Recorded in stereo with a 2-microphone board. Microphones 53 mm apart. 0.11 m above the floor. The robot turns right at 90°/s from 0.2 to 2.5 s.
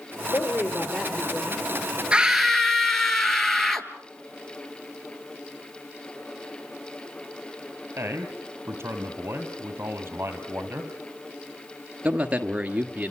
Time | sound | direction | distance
0.3 | a woman speaking | 125° left | 2.5 m
2.1 | a scream | 25° right | 1.5 m
8.0 | a man speaking | 50° right (ahead or behind) | 2.5 m
12.0 | a man speaking | 25° right (ahead or behind) | 1.5 m